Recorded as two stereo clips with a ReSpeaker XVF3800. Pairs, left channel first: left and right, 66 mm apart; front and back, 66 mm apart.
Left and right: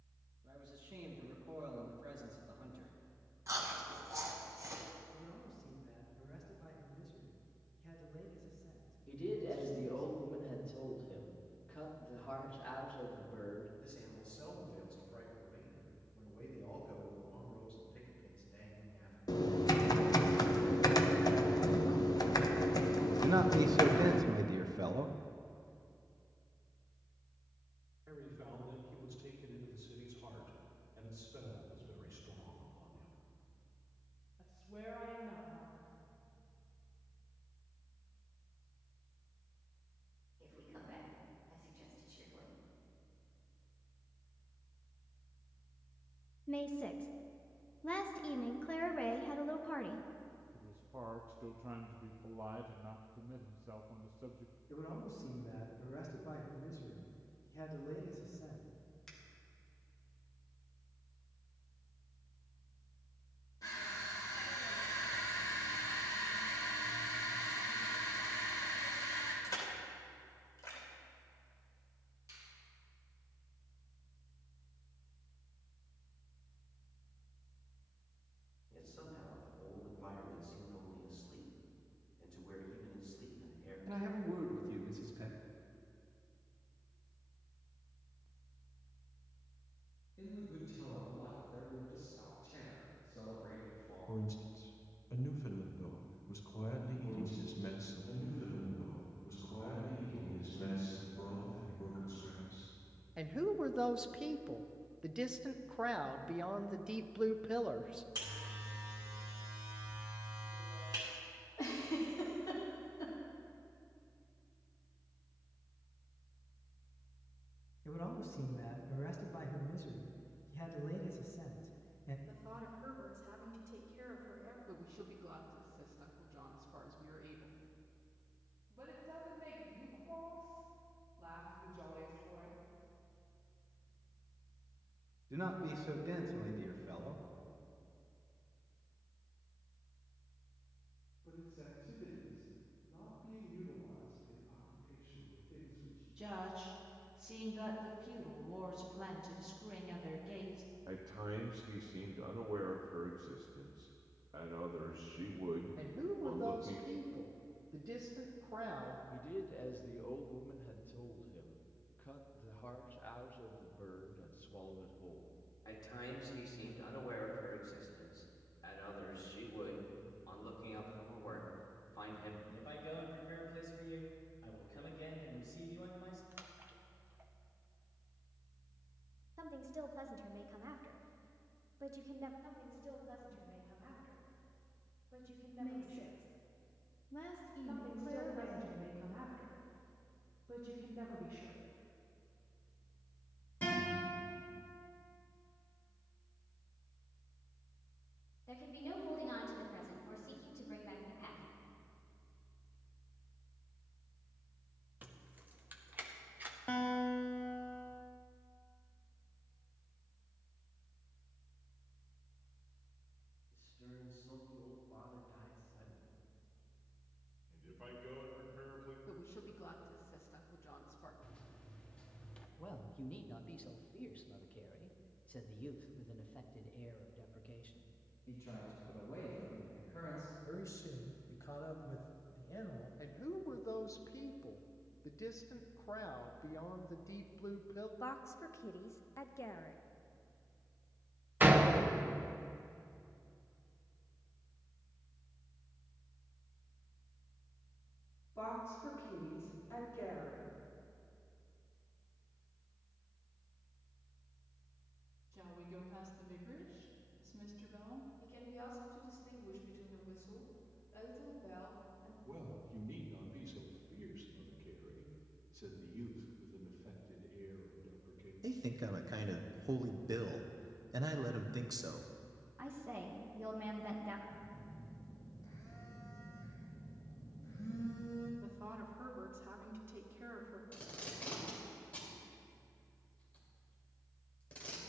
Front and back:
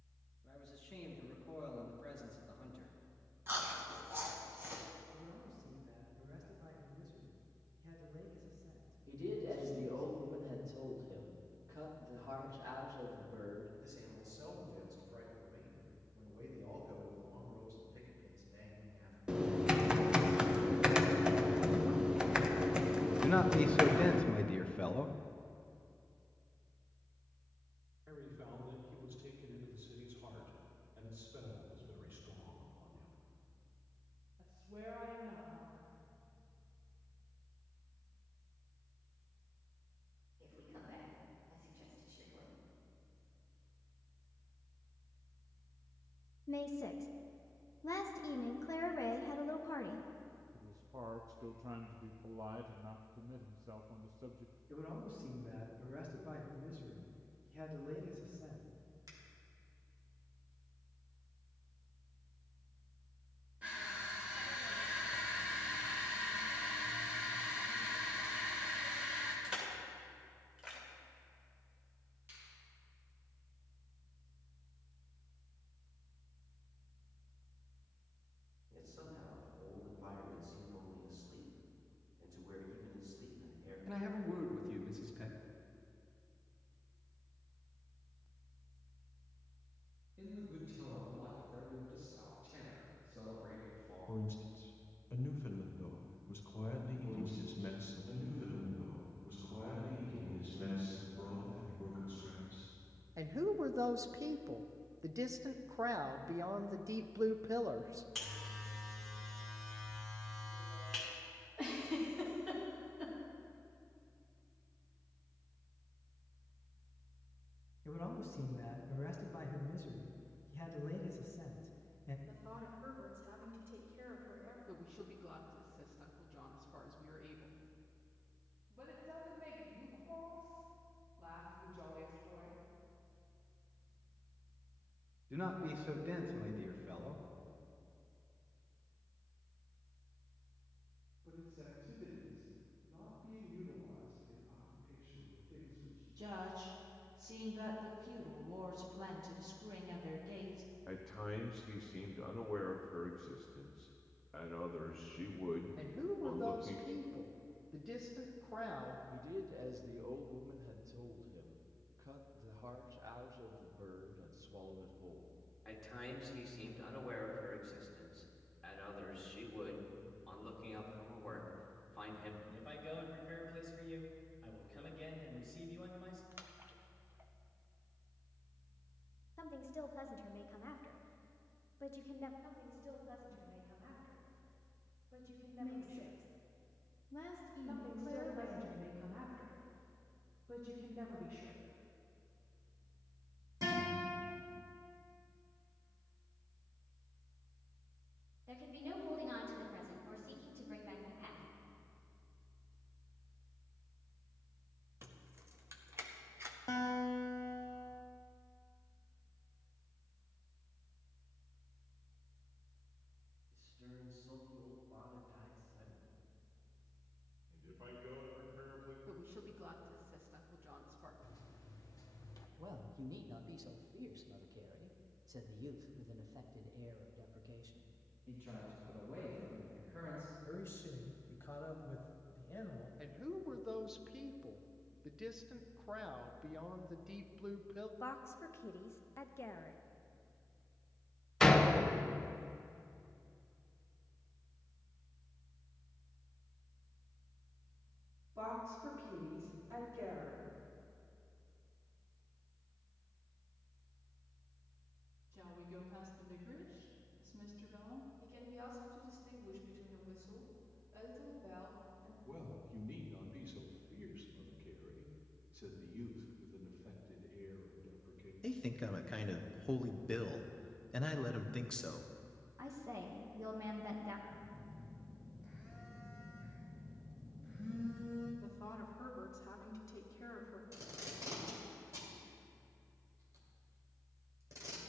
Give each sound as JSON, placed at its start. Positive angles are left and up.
{"t": 0.4, "sound": "a man speaking", "azimuth_deg": -80, "distance_m": 1.9}
{"t": 3.5, "sound": "chewing", "azimuth_deg": -125, "distance_m": 1.3}
{"t": 5.1, "sound": "a man speaking", "azimuth_deg": 180, "distance_m": 2.0}
{"t": 9.1, "sound": "a man speaking", "azimuth_deg": 165, "distance_m": 2.5}
{"t": 13.8, "sound": "a man speaking", "azimuth_deg": 165, "distance_m": 5.0}
{"t": 19.3, "sound": "typing on a keyboard", "azimuth_deg": 105, "distance_m": 0.6}
{"t": 23.2, "sound": "a man speaking", "azimuth_deg": -75, "distance_m": 0.7}
{"t": 28.1, "sound": "a man speaking", "azimuth_deg": -125, "distance_m": 3.5}
{"t": 34.4, "sound": "a woman speaking", "azimuth_deg": 180, "distance_m": 1.5}
{"t": 40.4, "sound": "a woman speaking", "azimuth_deg": -150, "distance_m": 5.0}
{"t": 46.5, "sound": "a woman speaking", "azimuth_deg": 20, "distance_m": 0.7}
{"t": 50.5, "sound": "a man speaking", "azimuth_deg": -145, "distance_m": 0.5}
{"t": 54.7, "sound": "a man speaking", "azimuth_deg": 115, "distance_m": 4.0}
{"t": 59.1, "sound": "a finger snap", "azimuth_deg": 175, "distance_m": 1.9}
{"t": 63.6, "sound": "crushing", "azimuth_deg": 110, "distance_m": 2.0}
{"t": 69.4, "sound": "crushing", "azimuth_deg": 105, "distance_m": 2.5}
{"t": 72.3, "sound": "a finger snap", "azimuth_deg": -125, "distance_m": 2.5}
{"t": 78.7, "sound": "a man speaking", "azimuth_deg": 170, "distance_m": 4.5}
{"t": 83.9, "sound": "a man speaking", "azimuth_deg": -100, "distance_m": 1.9}
{"t": 90.2, "sound": "a man speaking", "azimuth_deg": 120, "distance_m": 3.0}
{"t": 94.1, "sound": "a man speaking", "azimuth_deg": 50, "distance_m": 1.3}
{"t": 97.0, "sound": "a man speaking", "azimuth_deg": 125, "distance_m": 3.5}
{"t": 103.2, "sound": "a woman speaking", "azimuth_deg": -165, "distance_m": 0.6}
{"t": 108.2, "sound": "a buzzer", "azimuth_deg": -85, "distance_m": 2.5}
{"t": 111.6, "sound": "a giggle", "azimuth_deg": 105, "distance_m": 2.0}
{"t": 117.8, "sound": "a man speaking", "azimuth_deg": 45, "distance_m": 1.5}
{"t": 122.3, "sound": "a woman speaking", "azimuth_deg": -130, "distance_m": 4.0}
{"t": 124.7, "sound": "a woman speaking", "azimuth_deg": -105, "distance_m": 1.1}
{"t": 128.7, "sound": "a woman speaking", "azimuth_deg": -125, "distance_m": 3.0}
{"t": 135.3, "sound": "a man speaking", "azimuth_deg": -120, "distance_m": 1.6}
{"t": 141.2, "sound": "a man speaking", "azimuth_deg": 135, "distance_m": 3.5}
{"t": 146.2, "sound": "a woman speaking", "azimuth_deg": -170, "distance_m": 1.6}
{"t": 150.9, "sound": "a man speaking", "azimuth_deg": -85, "distance_m": 0.8}
{"t": 155.8, "sound": "a woman speaking", "azimuth_deg": -95, "distance_m": 1.0}
{"t": 159.1, "sound": "a man speaking", "azimuth_deg": 150, "distance_m": 1.0}
{"t": 165.7, "sound": "a man speaking", "azimuth_deg": 85, "distance_m": 2.0}
{"t": 172.4, "sound": "a man speaking", "azimuth_deg": 90, "distance_m": 3.5}
{"t": 176.3, "sound": "a splash", "azimuth_deg": -135, "distance_m": 0.8}
{"t": 179.4, "sound": "a woman speaking", "azimuth_deg": -50, "distance_m": 1.0}
{"t": 182.4, "sound": "a woman speaking", "azimuth_deg": -140, "distance_m": 4.0}
{"t": 185.6, "sound": "a woman speaking", "azimuth_deg": 45, "distance_m": 1.0}
{"t": 187.7, "sound": "a woman speaking", "azimuth_deg": -135, "distance_m": 1.4}
{"t": 193.6, "sound": "a guitar", "azimuth_deg": 155, "distance_m": 5.0}
{"t": 198.5, "sound": "a woman speaking", "azimuth_deg": 130, "distance_m": 2.5}
{"t": 205.0, "sound": "keys jangling", "azimuth_deg": -145, "distance_m": 0.8}
{"t": 206.7, "sound": "a guitar", "azimuth_deg": 25, "distance_m": 0.9}
{"t": 213.5, "sound": "a man speaking", "azimuth_deg": 145, "distance_m": 4.0}
{"t": 217.5, "sound": "a man speaking", "azimuth_deg": -170, "distance_m": 3.5}
{"t": 219.1, "sound": "a woman speaking", "azimuth_deg": 130, "distance_m": 1.1}
{"t": 221.2, "sound": "a microwave", "azimuth_deg": 20, "distance_m": 0.9}
{"t": 222.6, "sound": "a man speaking", "azimuth_deg": 160, "distance_m": 1.0}
{"t": 228.3, "sound": "a man speaking", "azimuth_deg": 120, "distance_m": 2.5}
{"t": 230.4, "sound": "a man speaking", "azimuth_deg": 50, "distance_m": 1.5}
{"t": 233.0, "sound": "a woman speaking", "azimuth_deg": 100, "distance_m": 0.7}
{"t": 238.0, "sound": "a woman speaking", "azimuth_deg": 45, "distance_m": 0.7}
{"t": 241.4, "sound": "a door slam", "azimuth_deg": -70, "distance_m": 0.7}
{"t": 248.3, "sound": "a woman speaking", "azimuth_deg": 140, "distance_m": 4.5}
{"t": 255.3, "sound": "a woman speaking", "azimuth_deg": -140, "distance_m": 3.5}
{"t": 258.2, "sound": "a woman speaking", "azimuth_deg": 140, "distance_m": 4.0}
{"t": 262.2, "sound": "a man speaking", "azimuth_deg": -120, "distance_m": 2.5}
{"t": 268.4, "sound": "a man speaking", "azimuth_deg": -75, "distance_m": 0.7}
{"t": 272.6, "sound": "a woman speaking", "azimuth_deg": -145, "distance_m": 1.6}
{"t": 274.3, "sound": "a phone buzzing", "azimuth_deg": 105, "distance_m": 3.0}
{"t": 278.4, "sound": "a woman speaking", "azimuth_deg": -35, "distance_m": 1.4}
{"t": 280.7, "sound": "tape being pulled", "azimuth_deg": 155, "distance_m": 2.5}